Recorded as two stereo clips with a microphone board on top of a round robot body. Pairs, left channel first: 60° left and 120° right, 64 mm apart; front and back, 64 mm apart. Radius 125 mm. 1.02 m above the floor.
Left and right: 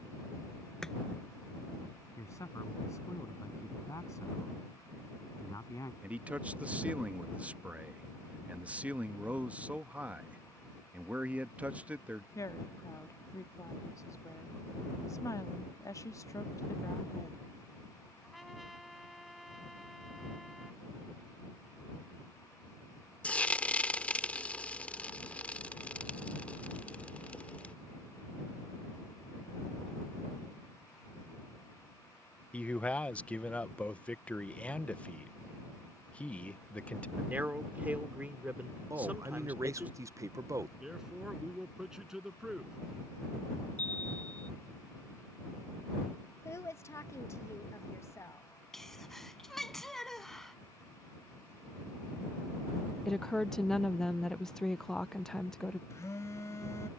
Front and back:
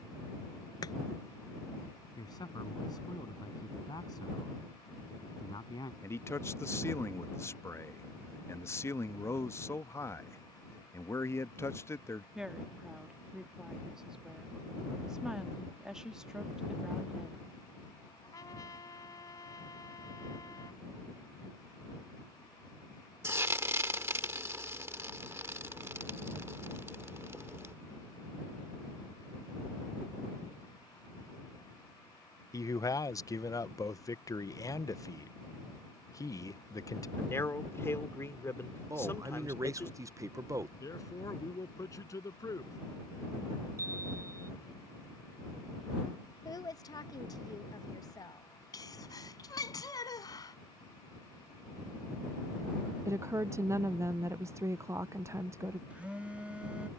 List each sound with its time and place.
0.8 s chopping: 20° right
2.2 s a man speaking: 20° left
6.0 s a man speaking: 50° right
12.3 s a woman speaking: 100° left
18.2 s a trumpet: 30° right
23.2 s frying: 125° left
32.5 s a man speaking: 5° right
37.2 s a man speaking: 50° right
38.9 s a man speaking: 150° right
40.8 s a man speaking: 35° right
43.8 s a chime: 130° left
46.5 s a woman speaking: 15° left
48.7 s a sneeze: 25° right
53.0 s a woman speaking: 145° left
55.9 s a phone buzzing: 105° left